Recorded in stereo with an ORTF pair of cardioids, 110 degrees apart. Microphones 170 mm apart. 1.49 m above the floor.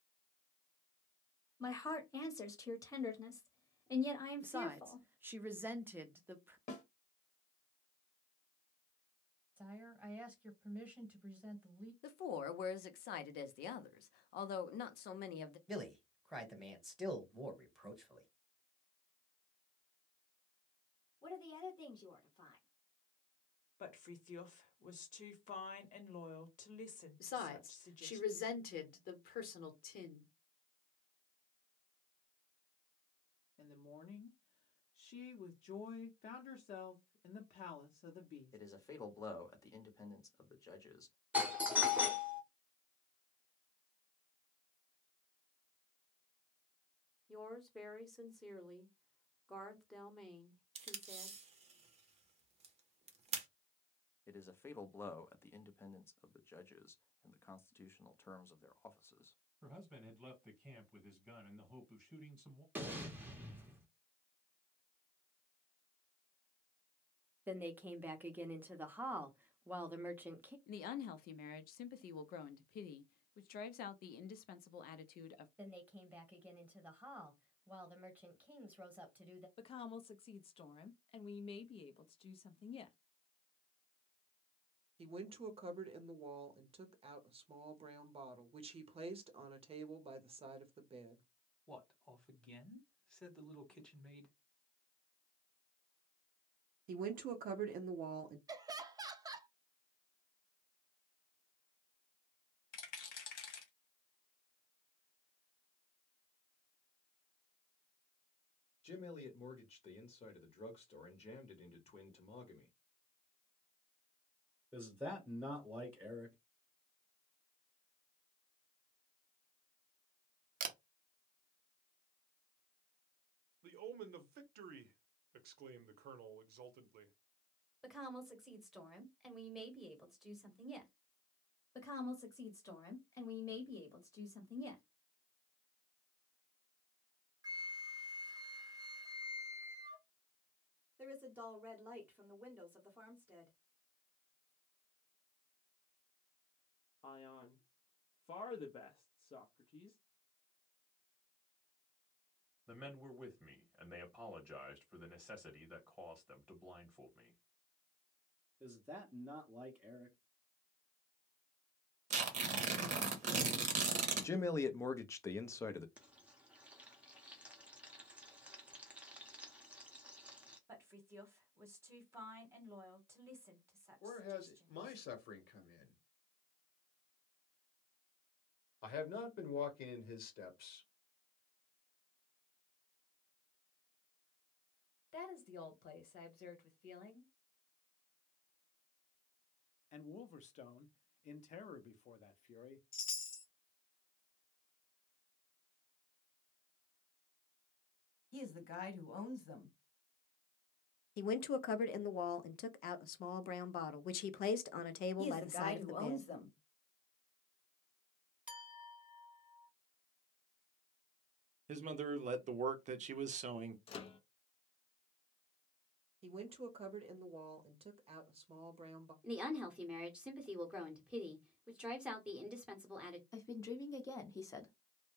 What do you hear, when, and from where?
1.6 s a woman speaking: 20° left, 1.0 m
4.4 s a woman speaking: 15° right, 0.6 m
6.7 s a snare drum: 50° left, 1.0 m
9.6 s a woman speaking: 10° right, 1.2 m
12.0 s a woman speaking: 70° left, 0.7 m
15.7 s a man speaking: straight ahead, 1.2 m
21.2 s a woman speaking: 25° left, 0.8 m
23.8 s a woman speaking: 50° left, 1.0 m
27.2 s a woman speaking: 60° left, 1.0 m
33.6 s a woman speaking: 50° left, 0.8 m
38.5 s a man speaking: 20° left, 0.9 m
41.3 s a doorbell: 10° right, 0.9 m
47.3 s a woman speaking: straight ahead, 0.9 m
50.8 s tape being pulled: 40° right, 0.7 m
54.3 s a man speaking: 15° left, 0.5 m
59.6 s a man speaking: 10° right, 1.2 m
62.8 s an explosion: 10° right, 0.8 m
67.5 s a woman speaking: 10° right, 0.7 m
70.7 s a woman speaking: 65° left, 0.6 m
75.6 s a woman speaking: 10° right, 1.2 m
79.6 s a woman speaking: 35° left, 0.5 m
85.0 s a woman speaking: 35° right, 0.7 m
91.7 s a man speaking: 5° left, 1.1 m
96.9 s a woman speaking: 60° right, 0.5 m
98.5 s laughter: 20° right, 0.5 m
102.7 s a rattle: 65° left, 1.3 m
108.8 s a man speaking: 40° left, 0.9 m
114.7 s a man speaking: 10° right, 1.1 m
120.6 s a camera shutter: 50° right, 0.5 m
123.6 s a man speaking: 70° right, 0.7 m
127.8 s a woman speaking: straight ahead, 1.1 m
131.8 s a woman speaking: 20° left, 1.0 m
137.4 s a flute: 20° right, 0.6 m
141.0 s a woman speaking: 10° right, 0.9 m
147.0 s a man speaking: 35° left, 0.6 m
152.7 s a man speaking: 10° right, 1.2 m
158.6 s a man speaking: 10° right, 0.7 m
162.1 s tearing paper: 45° right, 0.8 m
164.2 s a man speaking: 20° left, 0.5 m
166.0 s frying: 10° right, 0.7 m
170.7 s a woman speaking: 15° right, 1.1 m
174.0 s a man speaking: 70° left, 1.0 m
178.8 s a man speaking: 65° left, 1.1 m
185.1 s a woman speaking: 70° left, 1.2 m
189.9 s a man speaking: 45° left, 0.7 m
192.9 s a chime: 60° left, 1.0 m
198.3 s a woman speaking: 65° left, 1.3 m
201.2 s a woman speaking: 65° left, 0.5 m
205.2 s a woman speaking: 45° left, 1.0 m
208.5 s a clink: 5° right, 1.1 m
211.7 s a man speaking: 45° right, 0.6 m
213.9 s a microwave: 35° left, 0.5 m
216.2 s a woman speaking: 35° right, 0.8 m
219.2 s a woman speaking: 5° right, 0.9 m
223.3 s a woman speaking: 20° left, 0.8 m